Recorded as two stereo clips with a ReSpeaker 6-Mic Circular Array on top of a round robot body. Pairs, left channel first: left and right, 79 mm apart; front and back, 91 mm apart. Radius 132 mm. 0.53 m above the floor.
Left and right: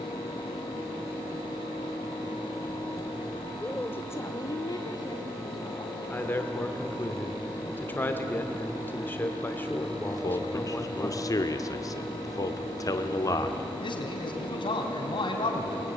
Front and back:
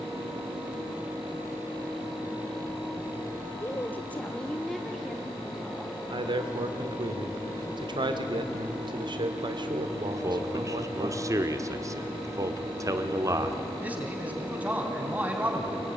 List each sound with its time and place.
3.6 s a woman speaking: 25° left, 1.1 m; by 6.0 s 100° left, 2.5 m
6.1 s a man speaking: 155° left, 2.5 m
10.1 s a man speaking: 130° left, 1.8 m
13.8 s a man speaking: 105° left, 4 m